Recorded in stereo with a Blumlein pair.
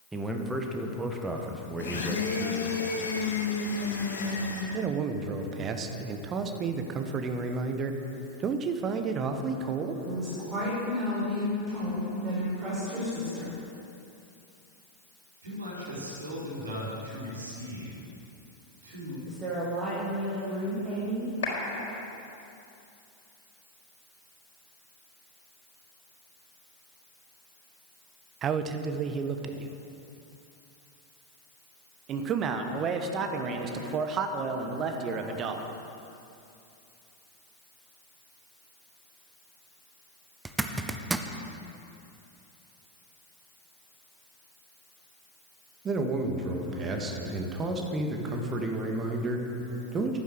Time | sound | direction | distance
0.1 | a man speaking | 10° right | 1.5 m
1.8 | a blender | 55° left | 3 m
4.7 | a man speaking | 30° right | 1.1 m
10.0 | a woman speaking | 25° right | 5 m
15.4 | a man speaking | 70° right | 5 m
19.3 | a woman speaking | 25° right | 2.5 m
21.4 | a clap | 60° left | 4.5 m
28.4 | a man speaking | 30° right | 0.8 m
32.1 | a man speaking | 30° right | 1.2 m
40.5 | a zipper | 10° right | 0.8 m
45.9 | a man speaking | 25° right | 1.7 m